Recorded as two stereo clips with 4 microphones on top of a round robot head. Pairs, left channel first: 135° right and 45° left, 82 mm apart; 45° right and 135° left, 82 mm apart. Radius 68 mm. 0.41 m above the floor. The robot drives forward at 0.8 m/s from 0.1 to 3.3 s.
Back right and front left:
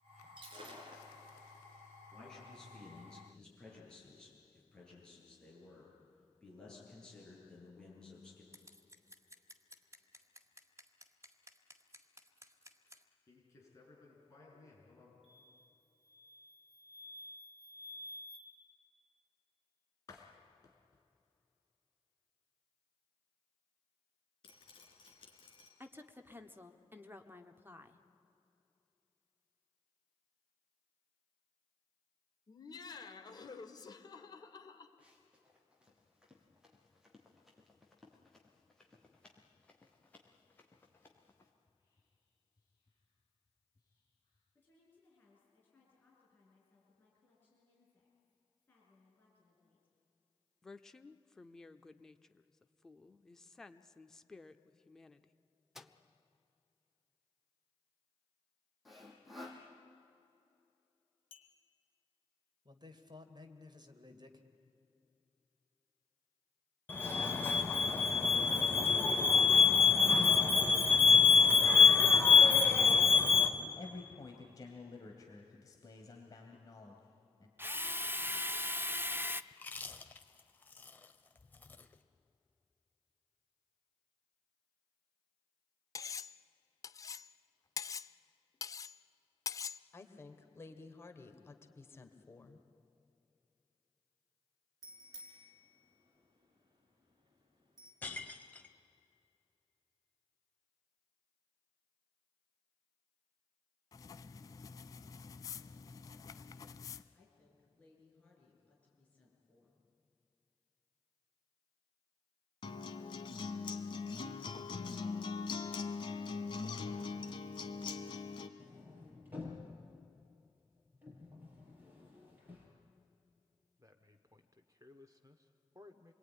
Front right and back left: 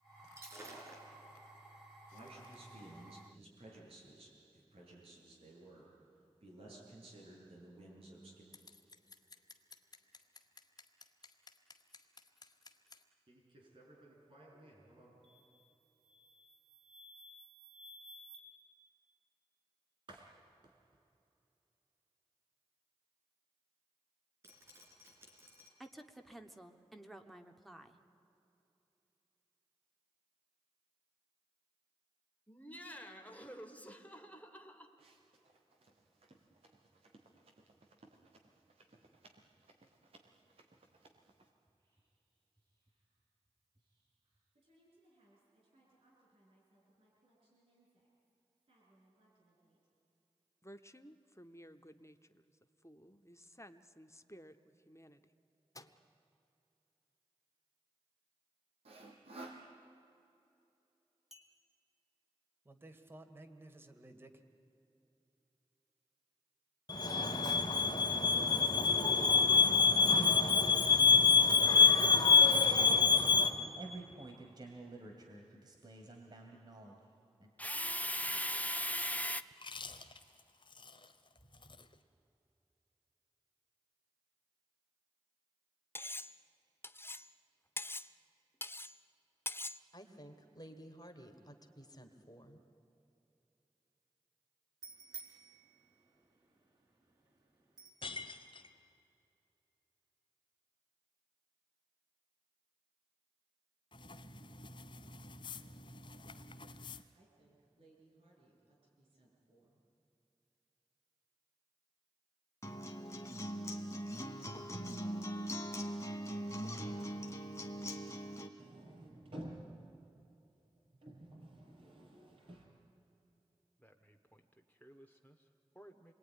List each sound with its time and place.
0.4 s breaking glass: 75° left, 4.5 m; by 1.1 s 80° left, 4.5 m
2.1 s a man speaking: 140° left, 9.5 m; by 8.4 s 145° left, 10 m
8.5 s scissors: 10° right, 1.7 m
13.3 s a man speaking: 170° left, 6.5 m
15.2 s an explosion: 130° left, 4.5 m
20.1 s a door slam: 175° left, 3.5 m
24.4 s dripping: 160° right, 4 m
25.8 s a woman speaking: 40° left, 1.4 m
32.5 s laughter: 115° right, 2 m
35.0 s running footsteps: 120° left, 5.5 m; by 41.5 s 160° left, 3.5 m
41.6 s whispering: 175° left, 7.5 m
44.5 s a woman speaking: 155° left, 7 m
50.6 s a woman speaking: 55° right, 0.9 m
55.8 s a microwave: 40° right, 1.2 m
58.9 s sawing: 135° left, 3.5 m
61.3 s a clink: 135° right, 2 m
62.6 s a man speaking: 75° left, 2 m
66.9 s a fire alarm: 70° right, 2.5 m
73.6 s a man speaking: 175° left, 2.5 m
77.6 s a drill: 10° left, 0.8 m
79.5 s chewing: 65° right, 1.3 m
86.0 s cutlery clinking: 100° right, 0.6 m
89.9 s a woman speaking: 80° right, 2 m
94.8 s a bicycle bell: 90° left, 4.5 m
98.0 s breaking glass: 65° right, 1.4 m
103.9 s writing: 80° right, 0.7 m
107.1 s a woman speaking: 150° left, 8 m
112.6 s a guitar: 105° right, 1.8 m
118.6 s a sliding door: 115° left, 5 m
123.8 s a man speaking: 20° left, 1.1 m